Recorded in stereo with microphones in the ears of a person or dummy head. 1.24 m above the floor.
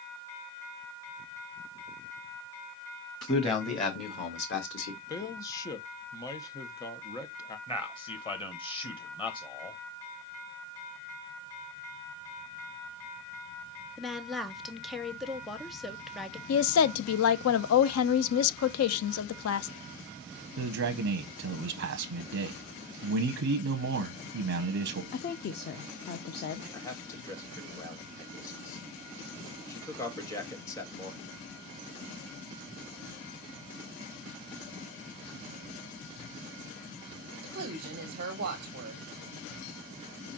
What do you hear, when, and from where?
3.2 s a man speaking: 25° left (ahead or behind), 1.0 m; by 5.0 s 70° left (ahead or behind), 1.7 m
5.1 s a man speaking: 20° left (ahead or behind), 0.8 m
7.7 s a man speaking: 25° left (ahead or behind), 0.8 m
14.0 s a woman speaking: centre (ahead or behind), 0.8 m
16.5 s a woman speaking: 85° left, 0.6 m
20.6 s a man speaking: 65° right (ahead or behind), 0.6 m
25.1 s a woman speaking: 50° left (ahead or behind), 0.5 m
26.7 s a man speaking: 20° left (ahead or behind), 1.5 m
37.4 s a woman speaking: 55° right (ahead or behind), 1.3 m